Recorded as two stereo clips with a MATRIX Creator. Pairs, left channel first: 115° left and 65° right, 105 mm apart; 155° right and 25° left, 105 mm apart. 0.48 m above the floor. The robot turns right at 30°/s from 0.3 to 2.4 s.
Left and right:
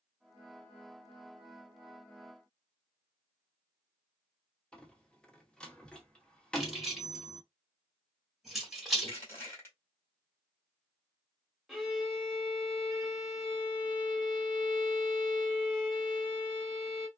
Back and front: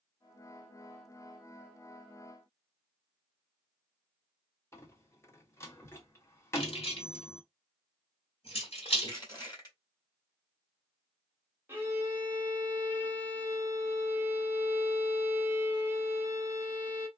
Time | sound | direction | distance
4.7 | a door slam | 175° right | 0.8 m
6.5 | keys jangling | 155° right | 1.5 m
9.0 | crushing | 170° left | 1.8 m
11.7 | a violin | 25° left | 1.0 m